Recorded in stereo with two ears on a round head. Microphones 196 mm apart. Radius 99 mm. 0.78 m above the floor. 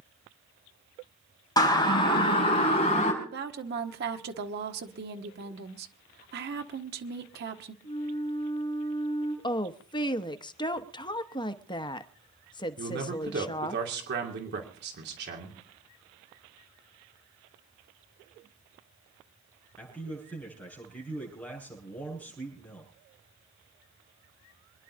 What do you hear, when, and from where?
1.6 s a siren: 20° left (ahead or behind), 4.5 m; by 3.1 s 30° left (ahead or behind), 6 m
3.2 s a woman speaking: 45° right (ahead or behind), 1.4 m
7.8 s a flute: 25° left (ahead or behind), 8 m
9.4 s a woman speaking: 20° left (ahead or behind), 0.8 m
12.8 s a man speaking: 50° right (ahead or behind), 2.5 m
19.8 s a man speaking: 5° left (ahead or behind), 8.5 m